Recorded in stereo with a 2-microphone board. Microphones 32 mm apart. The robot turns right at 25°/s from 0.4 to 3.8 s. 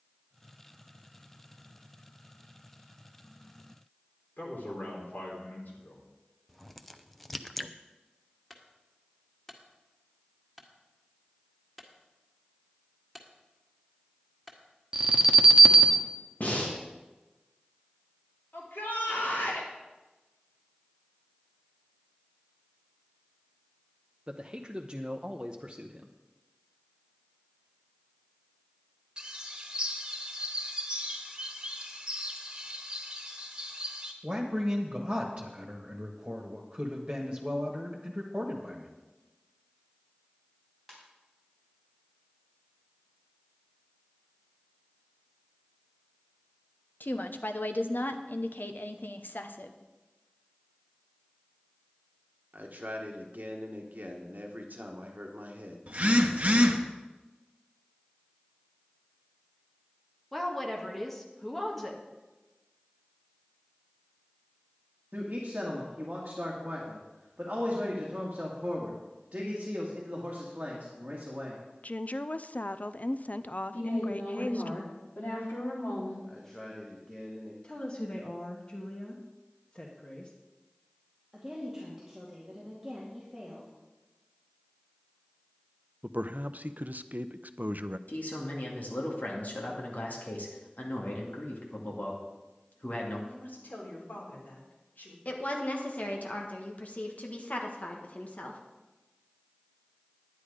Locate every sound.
4.4 s a man speaking: 70° left (ahead or behind), 4 m
6.5 s a crack: centre (ahead or behind), 0.6 m
8.5 s a clunk: 5° left (ahead or behind), 1.7 m
14.9 s an alarm: 25° right (ahead or behind), 1.2 m
16.4 s breathing: 55° left (ahead or behind), 2.5 m
18.5 s a shout: 85° left, 4 m
24.3 s a man speaking: 25° right (ahead or behind), 0.6 m
29.2 s a bird: 25° right (ahead or behind), 1.3 m
34.2 s a man speaking: 40° right (ahead or behind), 1.4 m
40.9 s a ringtone: centre (ahead or behind), 4.5 m
47.0 s a woman speaking: 80° left, 0.9 m
52.5 s a man speaking: 60° right (ahead or behind), 1.4 m
55.9 s a phone buzzing: 45° right (ahead or behind), 1.0 m
60.3 s a woman speaking: 10° left (ahead or behind), 1.7 m
65.1 s a man speaking: 35° right (ahead or behind), 2.0 m
71.8 s a woman speaking: 50° left (ahead or behind), 0.5 m
73.7 s a woman speaking: 80° left, 4 m
76.3 s a man speaking: 15° left (ahead or behind), 1.5 m
77.6 s a woman speaking: 35° left (ahead or behind), 1.3 m
81.3 s a woman speaking: 10° right (ahead or behind), 2 m
86.0 s a man speaking: 60° right (ahead or behind), 0.5 m
88.1 s a man speaking: 60° left (ahead or behind), 2.5 m
93.3 s a woman speaking: 75° left (ahead or behind), 4 m
95.2 s a woman speaking: 50° left (ahead or behind), 1.4 m